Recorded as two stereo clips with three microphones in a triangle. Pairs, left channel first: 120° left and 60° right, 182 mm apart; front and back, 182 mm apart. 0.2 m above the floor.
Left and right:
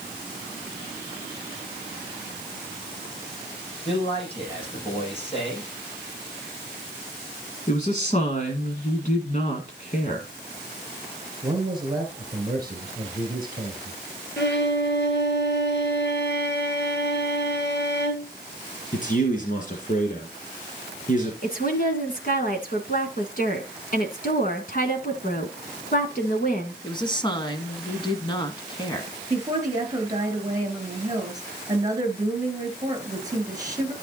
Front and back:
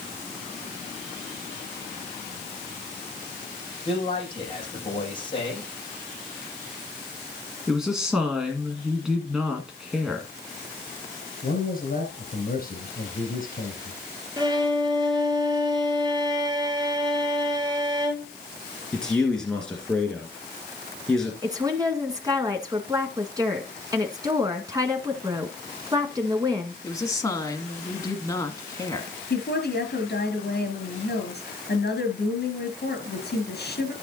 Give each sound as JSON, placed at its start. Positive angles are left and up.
{"t": 3.9, "sound": "a man speaking", "azimuth_deg": 60, "distance_m": 7.0}
{"t": 7.7, "sound": "a woman speaking", "azimuth_deg": 95, "distance_m": 1.6}
{"t": 11.4, "sound": "a man speaking", "azimuth_deg": 0, "distance_m": 1.8}
{"t": 14.4, "sound": "a violin", "azimuth_deg": 115, "distance_m": 2.0}
{"t": 18.9, "sound": "a man speaking", "azimuth_deg": 85, "distance_m": 2.0}
{"t": 21.4, "sound": "a woman speaking", "azimuth_deg": 115, "distance_m": 1.9}
{"t": 26.8, "sound": "a woman speaking", "azimuth_deg": 65, "distance_m": 1.8}
{"t": 29.3, "sound": "a woman speaking", "azimuth_deg": 10, "distance_m": 3.0}